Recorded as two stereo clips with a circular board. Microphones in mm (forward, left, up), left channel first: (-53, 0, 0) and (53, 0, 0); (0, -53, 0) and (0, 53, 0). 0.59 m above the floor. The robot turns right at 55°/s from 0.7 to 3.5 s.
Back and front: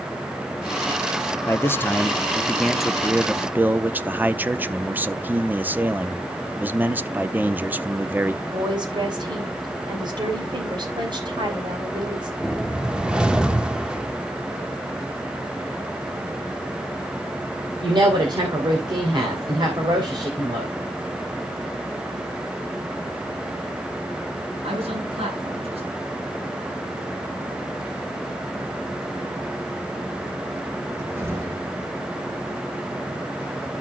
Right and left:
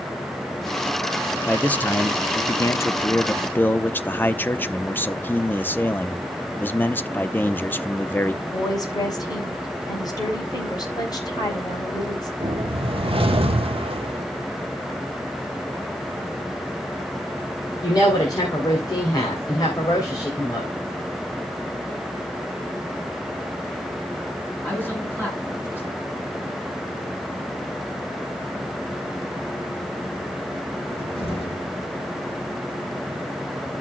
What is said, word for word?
By this time it began to appear that the bill which the High Churchmen were so keenly assailing was menaced by dangers from the very boy's breast heaved, and his dirty fingers clenched tight around the lady's head. You know what a temper Ruth D has, and how ferocious she can look. I was on the platform.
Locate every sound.
1.5 s a man speaking: 160° right, 0.6 m; by 8.3 s 45° right, 0.6 m
8.4 s a woman speaking: 40° right, 4 m
12.4 s a whoosh: 80° left, 0.8 m
17.8 s a woman speaking: 40° right, 3 m
24.6 s a man speaking: 20° right, 7 m
30.9 s a cupboard door: 65° right, 4.5 m